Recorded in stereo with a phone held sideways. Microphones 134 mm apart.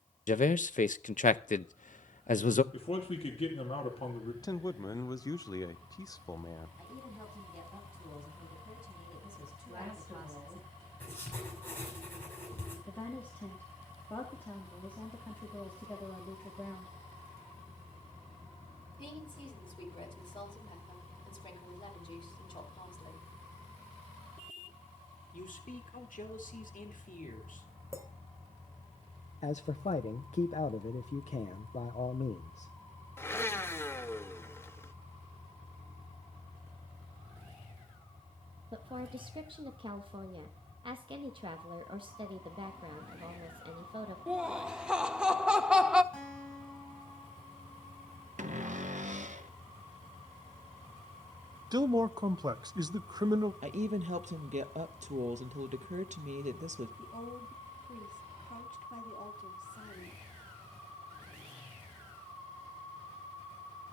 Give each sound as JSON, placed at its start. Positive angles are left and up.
{"t": 0.3, "sound": "a man speaking", "side_deg": 75, "distance_m": 0.6}
{"t": 2.7, "sound": "a man speaking", "side_deg": 45, "distance_m": 2.5}
{"t": 4.4, "sound": "a man speaking", "side_deg": 30, "distance_m": 0.7}
{"t": 6.8, "sound": "a woman speaking", "side_deg": -10, "distance_m": 9.0}
{"t": 9.7, "sound": "a woman speaking", "side_deg": -25, "distance_m": 6.0}
{"t": 11.0, "sound": "writing", "side_deg": 15, "distance_m": 6.5}
{"t": 12.8, "sound": "a woman speaking", "side_deg": 15, "distance_m": 3.0}
{"t": 19.0, "sound": "a woman speaking", "side_deg": 35, "distance_m": 4.5}
{"t": 25.3, "sound": "a man speaking", "side_deg": 80, "distance_m": 2.5}
{"t": 27.9, "sound": "a clink", "side_deg": -20, "distance_m": 2.5}
{"t": 29.4, "sound": "a man speaking", "side_deg": 60, "distance_m": 0.6}
{"t": 33.2, "sound": "a blender", "side_deg": 20, "distance_m": 0.9}
{"t": 38.7, "sound": "a woman speaking", "side_deg": -40, "distance_m": 1.2}
{"t": 44.3, "sound": "laughter", "side_deg": -5, "distance_m": 0.9}
{"t": 46.1, "sound": "a guitar", "side_deg": 5, "distance_m": 8.0}
{"t": 48.4, "sound": "a cupboard door", "side_deg": -65, "distance_m": 0.9}
{"t": 51.7, "sound": "a man speaking", "side_deg": -30, "distance_m": 0.6}
{"t": 53.6, "sound": "a woman speaking", "side_deg": -60, "distance_m": 1.0}
{"t": 57.0, "sound": "a woman speaking", "side_deg": 70, "distance_m": 3.0}